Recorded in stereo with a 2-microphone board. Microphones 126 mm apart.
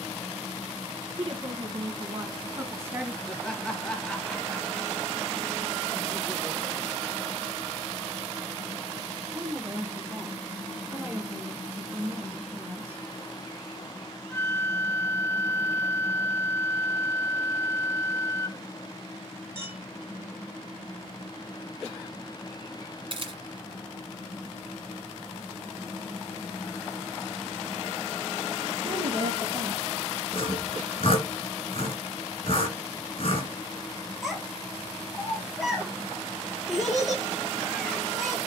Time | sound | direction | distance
1.2 | a woman speaking | 45° right (ahead or behind) | 2 m
3.3 | laughter | 5° left (ahead or behind) | 4.5 m
9.3 | a woman speaking | 20° right (ahead or behind) | 2.5 m
14.3 | a flute | 20° left (ahead or behind) | 0.5 m
19.6 | a clink | 20° right (ahead or behind) | 3 m
23.1 | a camera shutter | 45° right (ahead or behind) | 1.6 m
28.9 | a woman speaking | 45° right (ahead or behind) | 2.5 m
30.3 | sawing | 50° left (ahead or behind) | 2 m
34.2 | a child speaking | centre (ahead or behind) | 3.5 m